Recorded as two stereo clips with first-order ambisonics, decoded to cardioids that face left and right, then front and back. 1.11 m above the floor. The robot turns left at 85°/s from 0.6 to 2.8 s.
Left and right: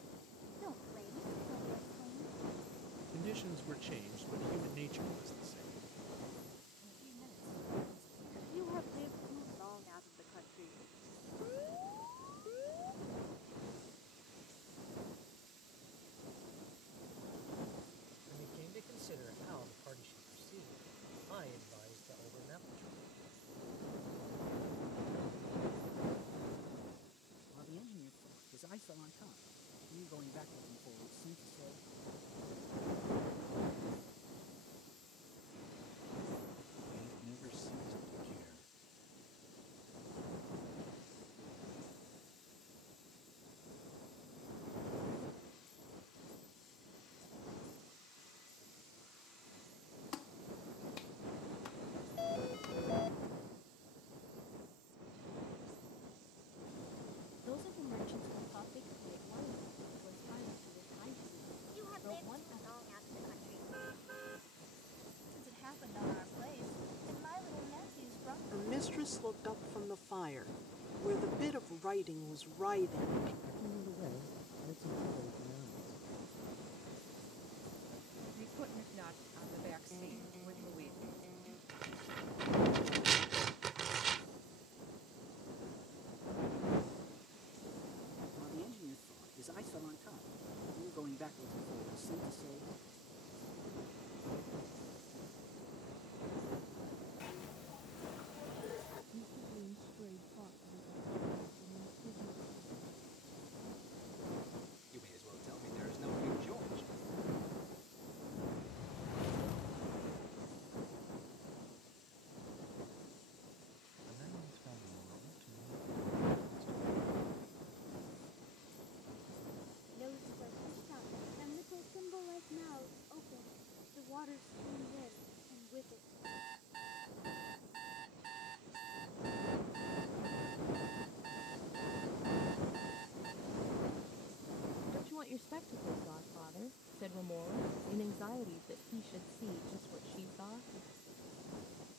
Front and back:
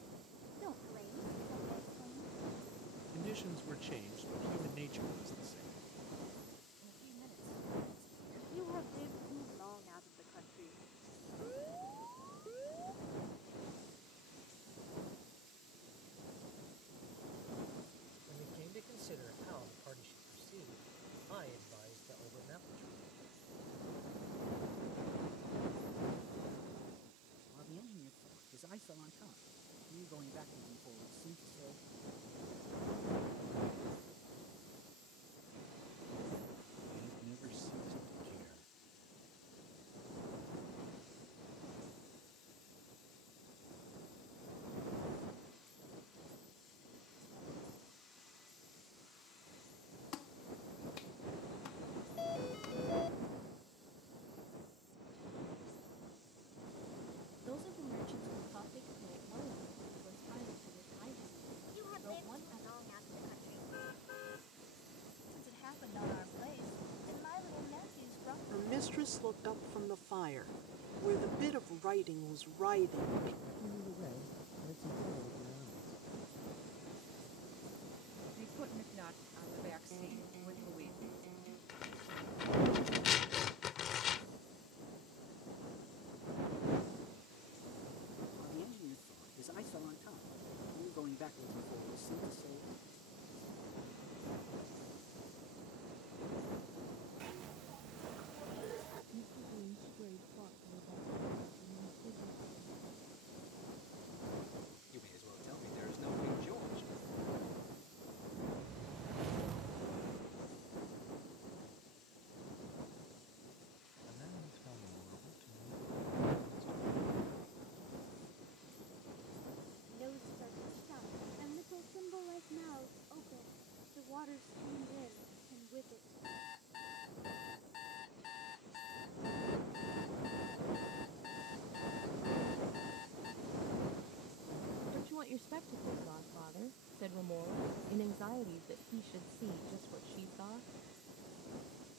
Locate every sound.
0.6 s a woman speaking: 155° right; by 2.3 s 60° left
3.1 s a man speaking: 110° right
6.8 s a woman speaking: 165° right
8.5 s a woman speaking: 55° left
11.4 s an alarm: 100° left
18.3 s a man speaking: 135° right
27.5 s a man speaking: 120° left
36.9 s a man speaking: 155° left
50.1 s a clap: 40° left
52.2 s a doorbell: 50° left
57.5 s a woman speaking: 105° left
61.7 s a woman speaking: 10° left
63.7 s a car horn: 15° right
65.3 s a woman speaking: 15° right
68.5 s a woman speaking: 175° left
73.4 s a man speaking: 60° left
78.4 s a woman speaking: 130° right
79.9 s a guitar: straight behind
81.7 s tearing paper: 40° right
88.4 s a man speaking: 5° right
97.2 s a zipper: 135° left
99.1 s a woman speaking: 150° right
104.9 s a man speaking: 5° right
108.3 s a whoosh: 125° left
114.1 s a man speaking: 45° right
119.9 s a woman speaking: 140° left
126.2 s an alarm clock: 40° right
134.9 s a woman speaking: 165° left